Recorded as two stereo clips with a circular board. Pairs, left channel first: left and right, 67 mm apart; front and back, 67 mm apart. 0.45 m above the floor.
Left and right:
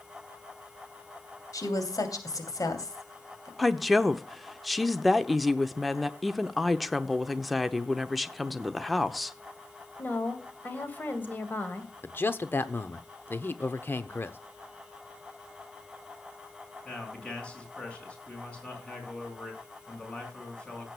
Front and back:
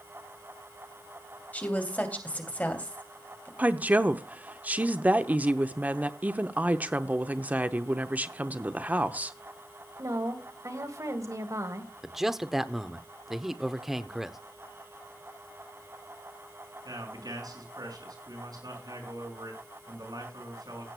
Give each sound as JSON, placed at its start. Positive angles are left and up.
{"t": 1.5, "sound": "a woman speaking", "azimuth_deg": 65, "distance_m": 3.0}
{"t": 3.6, "sound": "a woman speaking", "azimuth_deg": 180, "distance_m": 0.8}
{"t": 10.0, "sound": "a woman speaking", "azimuth_deg": 150, "distance_m": 2.0}
{"t": 12.0, "sound": "a man speaking", "azimuth_deg": 100, "distance_m": 0.8}
{"t": 16.9, "sound": "a man speaking", "azimuth_deg": 165, "distance_m": 5.0}